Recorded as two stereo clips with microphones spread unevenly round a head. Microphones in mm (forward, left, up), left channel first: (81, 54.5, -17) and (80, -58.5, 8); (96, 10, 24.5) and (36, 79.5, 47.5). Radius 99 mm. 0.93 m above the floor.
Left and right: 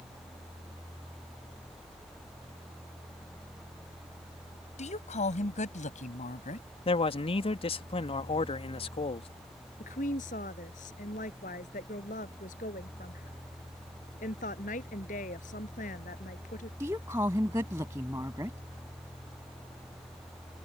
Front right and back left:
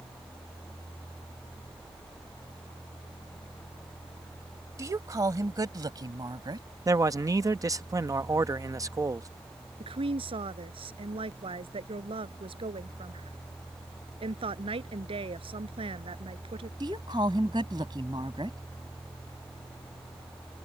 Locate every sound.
4.8 s a woman speaking: 75° left; by 6.7 s 95° left
6.8 s a man speaking: 75° left
9.8 s a woman speaking: 115° left
16.8 s a woman speaking: 165° right